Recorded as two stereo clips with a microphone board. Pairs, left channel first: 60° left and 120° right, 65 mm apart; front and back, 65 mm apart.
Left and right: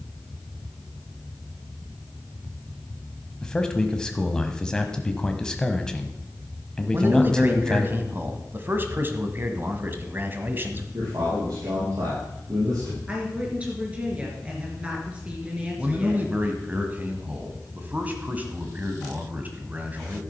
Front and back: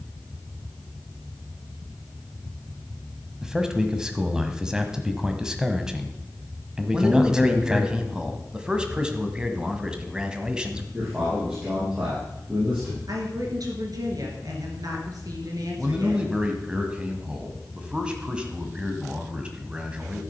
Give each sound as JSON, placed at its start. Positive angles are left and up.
{"t": 3.4, "sound": "a man speaking", "azimuth_deg": 115, "distance_m": 1.0}
{"t": 6.9, "sound": "a man speaking", "azimuth_deg": -110, "distance_m": 1.2}
{"t": 10.9, "sound": "a man speaking", "azimuth_deg": -115, "distance_m": 4.5}
{"t": 13.1, "sound": "a woman speaking", "azimuth_deg": 170, "distance_m": 3.0}
{"t": 15.8, "sound": "a man speaking", "azimuth_deg": -125, "distance_m": 1.4}